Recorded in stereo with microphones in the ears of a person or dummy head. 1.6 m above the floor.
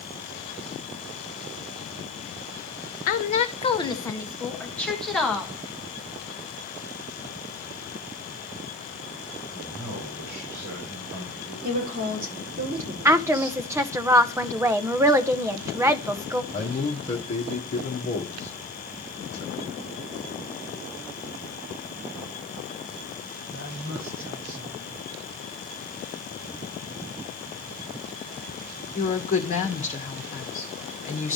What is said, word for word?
I'm not going to Sunday school or church at all. They were called the Little Ones. After Missus Chester Ross went away, Marilla gave me a dreadful scold. I move that they be given votes. I must tell you something. You're a good man, Mister Halifax, and you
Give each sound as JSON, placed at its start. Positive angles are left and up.
{"t": 3.1, "sound": "a woman speaking", "side_deg": 45, "distance_m": 0.8}
{"t": 9.5, "sound": "a man speaking", "side_deg": -60, "distance_m": 5.0}
{"t": 11.6, "sound": "a woman speaking", "side_deg": -45, "distance_m": 5.5}
{"t": 13.1, "sound": "a woman speaking", "side_deg": -15, "distance_m": 0.9}
{"t": 16.5, "sound": "a man speaking", "side_deg": 30, "distance_m": 1.5}
{"t": 23.5, "sound": "a man speaking", "side_deg": -60, "distance_m": 7.0}
{"t": 28.9, "sound": "a woman speaking", "side_deg": 35, "distance_m": 1.7}